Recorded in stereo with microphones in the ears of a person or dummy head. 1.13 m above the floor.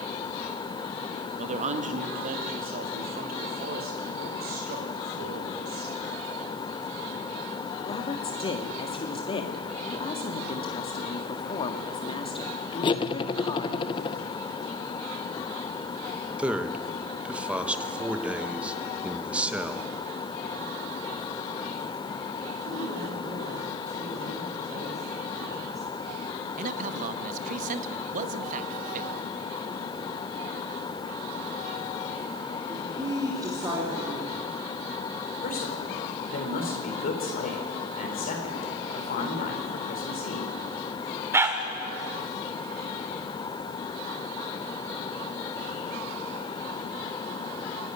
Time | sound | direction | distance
1.4 | a woman speaking | 30° right (ahead or behind) | 1.4 m
7.8 | a woman speaking | 30° left (ahead or behind) | 1.7 m
12.8 | cutlery clinking | 25° left (ahead or behind) | 0.6 m
16.4 | a man speaking | 10° right (ahead or behind) | 1.1 m
22.6 | a man speaking | 10° right (ahead or behind) | 6 m
26.6 | a man speaking | 45° right (ahead or behind) | 1.0 m
32.7 | a woman speaking | 15° right (ahead or behind) | 2.5 m
35.4 | a man speaking | 50° left (ahead or behind) | 4 m
41.3 | a dog barking | 10° right (ahead or behind) | 1.3 m